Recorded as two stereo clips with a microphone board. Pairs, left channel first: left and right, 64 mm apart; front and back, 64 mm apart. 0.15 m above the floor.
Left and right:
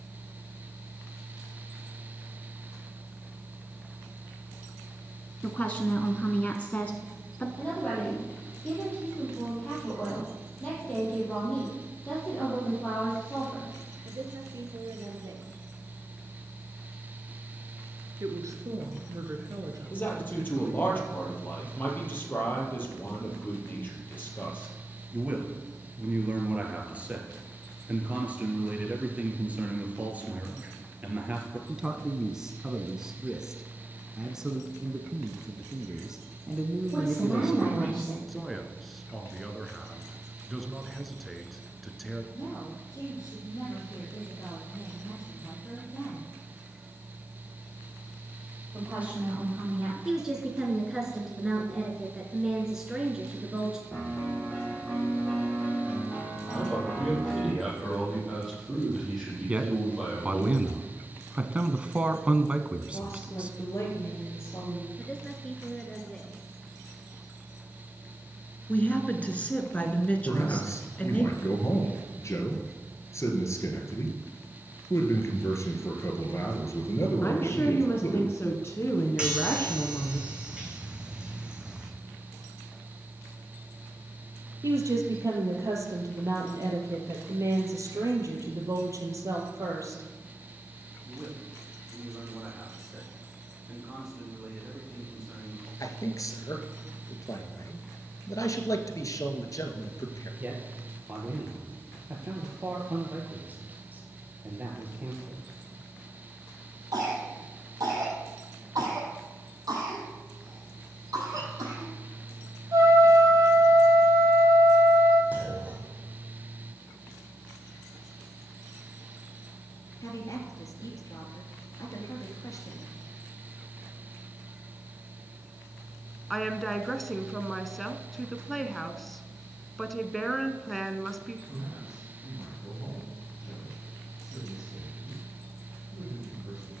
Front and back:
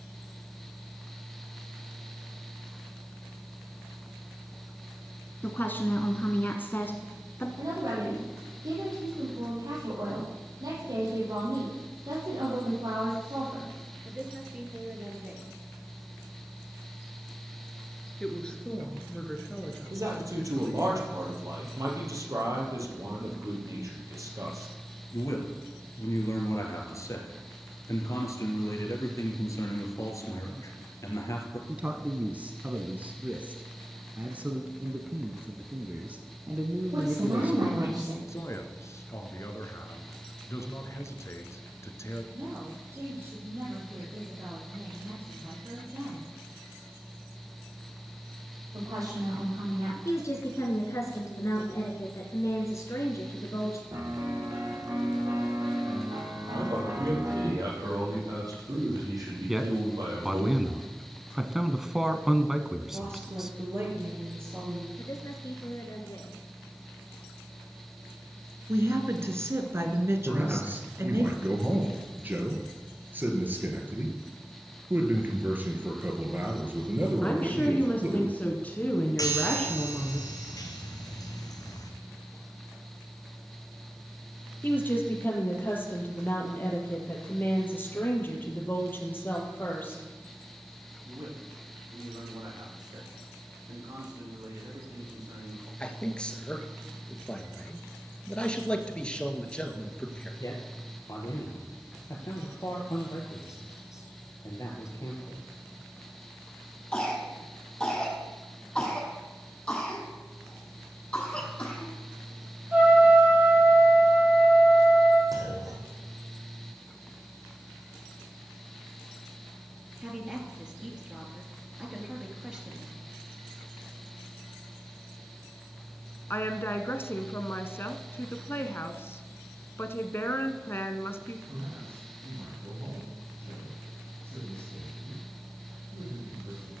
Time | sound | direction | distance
5.4 | a woman speaking | 35° left | 1.3 m
7.6 | a woman speaking | 160° left | 6 m
14.1 | a woman speaking | 105° right | 3 m
18.2 | a woman speaking | 75° right | 2.5 m
19.9 | a man speaking | 150° left | 4 m
25.1 | a man speaking | 25° right | 3.5 m
31.7 | a man speaking | 160° right | 1.1 m
36.9 | a woman speaking | 170° left | 7 m
38.3 | a man speaking | straight ahead | 1.9 m
42.3 | a woman speaking | 130° left | 6 m
48.7 | a woman speaking | 160° right | 7 m
50.0 | a woman speaking | 10° right | 2.5 m
53.9 | a piano | 170° left | 6.5 m
56.5 | a man speaking | straight behind | 6.5 m
59.5 | a man speaking | 105° right | 1.0 m
62.9 | a woman speaking | 135° left | 3 m
65.0 | a woman speaking | 15° left | 2.0 m
68.7 | a woman speaking | 150° left | 2 m
70.2 | a man speaking | 125° left | 3 m
77.2 | a woman speaking | 55° left | 2.0 m
79.2 | a chime | 15° right | 2.5 m
84.6 | a woman speaking | 55° right | 3.5 m
91.0 | a man speaking | 175° right | 6.5 m
95.8 | a man speaking | 75° left | 2 m
100.4 | a man speaking | 30° right | 3.5 m
106.9 | a cough | 75° right | 6.5 m
112.7 | a trumpet | 110° right | 2.5 m
115.3 | a clunk | 155° right | 3.5 m
120.0 | a woman speaking | 110° left | 3 m
126.3 | a woman speaking | 5° left | 1.2 m
131.5 | a man speaking | 130° left | 6 m